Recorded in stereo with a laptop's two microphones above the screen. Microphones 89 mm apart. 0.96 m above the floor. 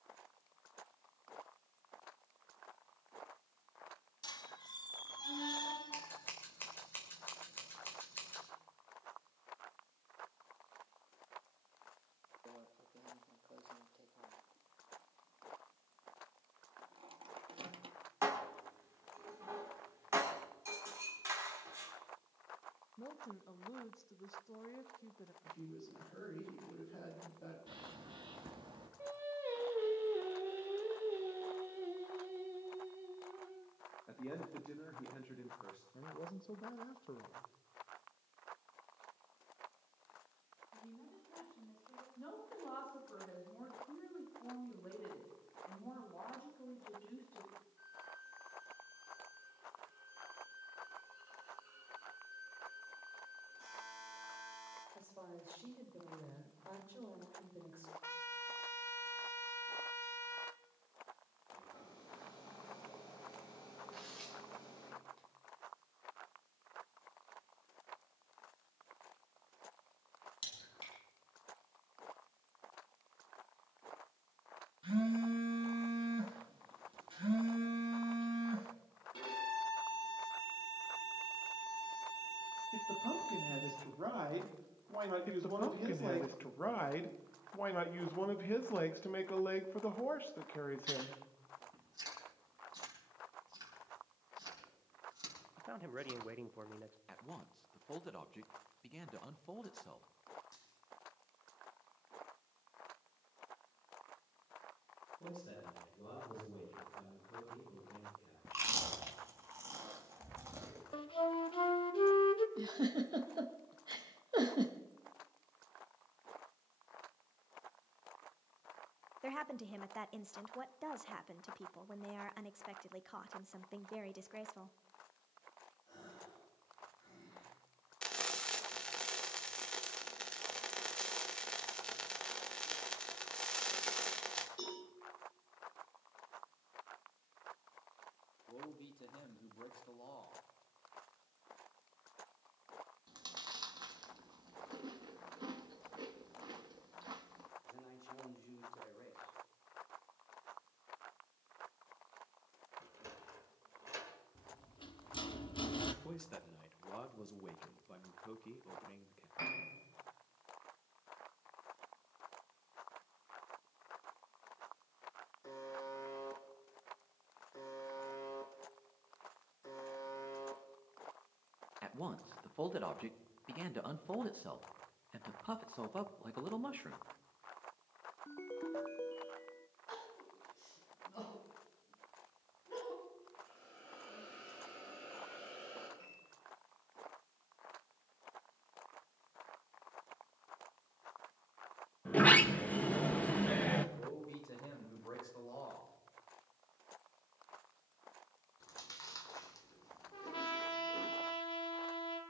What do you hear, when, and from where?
4.2 s a squeak: 50° left (ahead or behind), 0.6 m
5.9 s scissors: 25° left (ahead or behind), 3.5 m
12.4 s a microwave: 85° right, 0.9 m
18.2 s dishes clattering: 30° right (ahead or behind), 1.8 m
23.0 s a woman speaking: 40° left (ahead or behind), 0.8 m
25.4 s a woman speaking: 40° left (ahead or behind), 7 m
27.7 s a bird: 65° right (ahead or behind), 1.9 m
29.0 s singing: 25° right (ahead or behind), 1.7 m
34.1 s a man speaking: 15° left (ahead or behind), 1.0 m
35.9 s a man speaking: 60° left (ahead or behind), 0.9 m
40.7 s a woman speaking: 30° left (ahead or behind), 8 m
42.2 s a woman speaking: 20° left (ahead or behind), 8.5 m
47.8 s a violin: 25° right (ahead or behind), 2.5 m
53.6 s a buzzer: 5° right (ahead or behind), 3.5 m
55.0 s a woman speaking: 25° right (ahead or behind), 4.5 m
58.0 s a trumpet: 30° left (ahead or behind), 0.6 m
61.5 s a hair dryer: 55° left (ahead or behind), 5.5 m
63.9 s tearing paper: 10° left (ahead or behind), 5 m
70.4 s a crack: 85° left, 4.5 m
74.8 s a phone buzzing: 80° right, 3 m
79.1 s a violin: 70° left (ahead or behind), 9 m
82.7 s a man speaking: 55° right (ahead or behind), 2.5 m
85.3 s a man speaking: 25° left (ahead or behind), 1.5 m
90.9 s chewing: 50° right (ahead or behind), 6 m
95.6 s a man speaking: 20° right (ahead or behind), 0.5 m
97.1 s a man speaking: 5° left (ahead or behind), 0.6 m
100.5 s a dropped coin: 45° left (ahead or behind), 6.5 m
105.2 s a man speaking: 70° left (ahead or behind), 10 m
108.5 s chewing: 30° right (ahead or behind), 1.4 m
110.9 s a flute: 80° left, 0.8 m
112.6 s a giggle: 50° right (ahead or behind), 1.5 m
119.2 s a woman speaking: 5° right (ahead or behind), 0.6 m
125.9 s a gasp: 50° left (ahead or behind), 8 m
128.0 s frying: 10° left (ahead or behind), 1.6 m
134.6 s a cowbell: 55° left (ahead or behind), 7.5 m
138.5 s a man speaking: 75° left (ahead or behind), 1.6 m
143.1 s chewing: 55° right (ahead or behind), 0.7 m
147.7 s a man speaking: 40° left (ahead or behind), 3.5 m
152.8 s a sliding door: 35° right (ahead or behind), 1.3 m
154.3 s a rattle: 70° left (ahead or behind), 0.8 m
156.0 s a man speaking: 10° left (ahead or behind), 0.9 m
159.4 s a piano: 45° left (ahead or behind), 5 m
165.4 s a buzzer: 35° left (ahead or behind), 2.5 m
171.8 s a man speaking: 20° right (ahead or behind), 1.2 m
178.3 s a ringtone: 25° left (ahead or behind), 0.5 m
179.9 s crying: 40° left (ahead or behind), 8.5 m
183.5 s a hiss: 25° left (ahead or behind), 6.5 m
186.0 s a piano: 80° left, 7.5 m
192.1 s a sliding door: 20° left (ahead or behind), 1.1 m
193.9 s a man speaking: 40° left (ahead or behind), 4.5 m
198.6 s chewing: 40° left (ahead or behind), 2 m
200.1 s a trumpet: 70° left (ahead or behind), 1.7 m